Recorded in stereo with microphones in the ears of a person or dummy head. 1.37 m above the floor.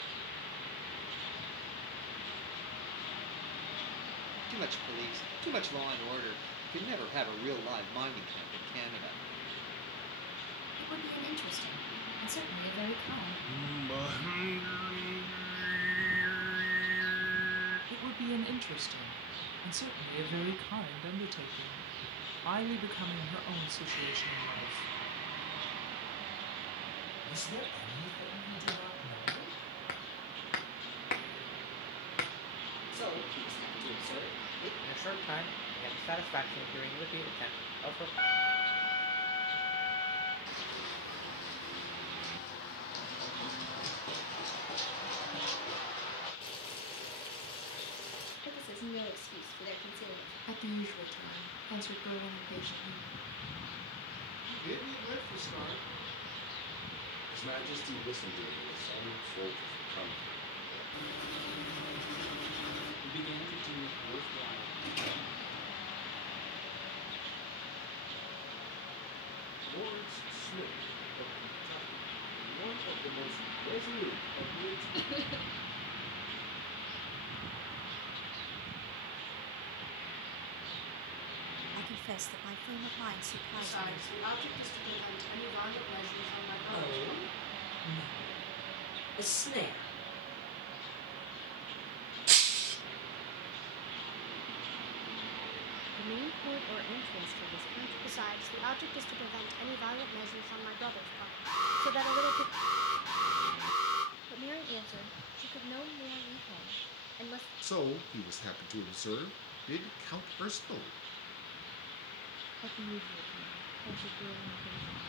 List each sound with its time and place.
4.5 s a woman speaking: 40° right (ahead or behind), 1.4 m
10.8 s a woman speaking: 75° left (ahead or behind), 1.9 m
13.5 s singing: centre (ahead or behind), 0.6 m
17.9 s a woman speaking: 80° right, 0.8 m
23.9 s breathing: 40° left (ahead or behind), 3.5 m
27.3 s a man speaking: 80° left, 4 m
28.7 s hammering: 25° left (ahead or behind), 0.8 m
32.9 s a man speaking: 50° left (ahead or behind), 5 m
34.8 s a man speaking: 15° left (ahead or behind), 1.6 m
38.2 s a trumpet: 15° left (ahead or behind), 1.1 m
40.5 s running footsteps: 55° left (ahead or behind), 2.5 m; by 46.3 s 25° left (ahead or behind), 3.5 m
46.4 s boiling: 25° left (ahead or behind), 2 m
48.5 s a woman speaking: 55° left (ahead or behind), 2.5 m
50.5 s a woman speaking: 75° left (ahead or behind), 2 m
54.5 s a man speaking: 40° left (ahead or behind), 5.5 m
57.3 s a man speaking: 50° left (ahead or behind), 5 m
60.9 s writing: 75° left (ahead or behind), 4 m
63.0 s a man speaking: 35° left (ahead or behind), 3 m
64.8 s a rattle: 45° left (ahead or behind), 5.5 m
69.7 s a man speaking: 60° left (ahead or behind), 2.5 m
74.9 s laughter: 20° left (ahead or behind), 1.3 m
81.8 s a woman speaking: 65° right (ahead or behind), 0.9 m
83.6 s a woman speaking: 70° left (ahead or behind), 3.5 m
86.7 s a woman speaking: 50° left (ahead or behind), 4.5 m
92.3 s breaking glass: 35° right (ahead or behind), 0.7 m
96.0 s a woman speaking: 50° right (ahead or behind), 0.5 m
98.0 s a woman speaking: 55° right (ahead or behind), 0.8 m
101.5 s an alarm: 15° left (ahead or behind), 4 m
104.3 s a woman speaking: 15° left (ahead or behind), 1.4 m
107.6 s a man speaking: 70° left (ahead or behind), 1.0 m
112.6 s a woman speaking: 10° right (ahead or behind), 1.6 m